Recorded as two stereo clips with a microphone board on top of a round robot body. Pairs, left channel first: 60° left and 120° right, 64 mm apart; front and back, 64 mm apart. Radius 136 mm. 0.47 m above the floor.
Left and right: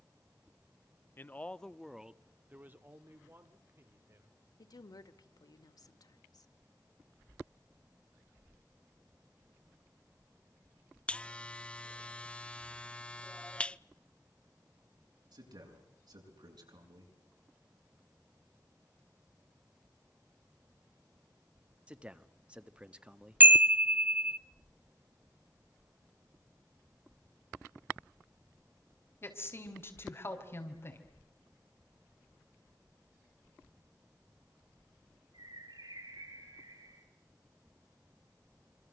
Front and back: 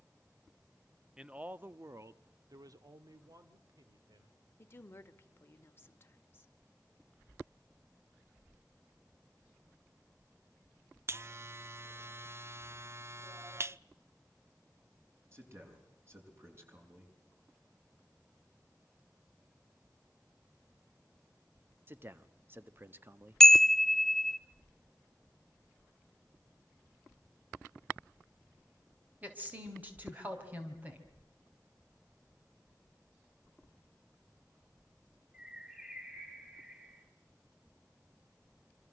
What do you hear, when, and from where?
1.2 s a man speaking: 105° left, 1.0 m; by 4.4 s 160° right, 2.5 m
4.6 s a woman speaking: 50° left, 1.9 m
11.1 s a buzzer: 135° left, 0.5 m
15.3 s a man speaking: 130° right, 6.5 m
21.9 s a man speaking: straight behind, 1.3 m
23.4 s a chime: 80° right, 0.6 m
29.2 s a woman speaking: 115° left, 4.5 m
35.3 s a bird: 115° right, 6 m